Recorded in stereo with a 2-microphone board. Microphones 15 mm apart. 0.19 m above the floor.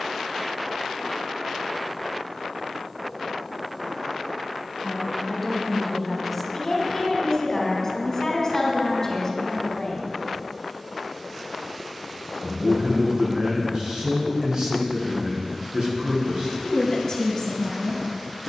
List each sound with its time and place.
4.8 s a woman speaking: centre (ahead or behind), 1.4 m
6.5 s a woman speaking: 30° left (ahead or behind), 1.8 m
12.4 s a man speaking: 55° right (ahead or behind), 2.5 m
16.6 s a woman speaking: 30° left (ahead or behind), 1.3 m